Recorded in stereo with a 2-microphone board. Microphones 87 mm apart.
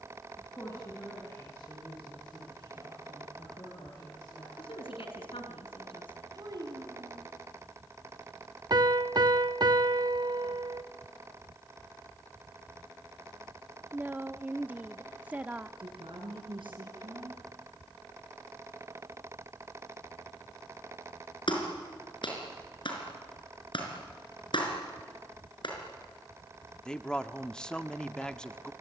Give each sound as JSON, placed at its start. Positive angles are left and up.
{"t": 0.4, "sound": "a woman speaking", "side_deg": 30, "distance_m": 6.0}
{"t": 4.6, "sound": "a woman speaking", "side_deg": 80, "distance_m": 5.0}
{"t": 6.3, "sound": "a child speaking", "side_deg": -50, "distance_m": 3.0}
{"t": 8.7, "sound": "a piano", "side_deg": -50, "distance_m": 0.8}
{"t": 13.9, "sound": "a woman speaking", "side_deg": -15, "distance_m": 0.7}
{"t": 15.8, "sound": "a woman speaking", "side_deg": -70, "distance_m": 8.0}
{"t": 21.5, "sound": "a clap", "side_deg": 65, "distance_m": 5.0}
{"t": 26.9, "sound": "a man speaking", "side_deg": 10, "distance_m": 0.9}